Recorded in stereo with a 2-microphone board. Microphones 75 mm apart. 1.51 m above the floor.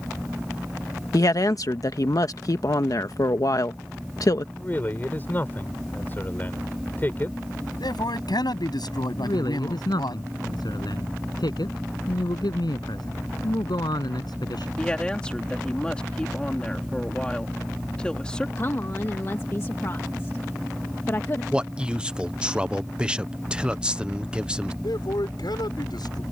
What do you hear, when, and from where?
1.1 s a woman speaking: 55° left (ahead or behind)
4.5 s a man speaking: 30° left (ahead or behind)
7.8 s a man speaking: 75° left (ahead or behind)
9.2 s a man speaking: 75° left (ahead or behind)
14.8 s a woman speaking: 15° left (ahead or behind)
18.6 s a woman speaking: 35° left (ahead or behind)
21.5 s a man speaking: 15° right (ahead or behind)
24.8 s a man speaking: 85° left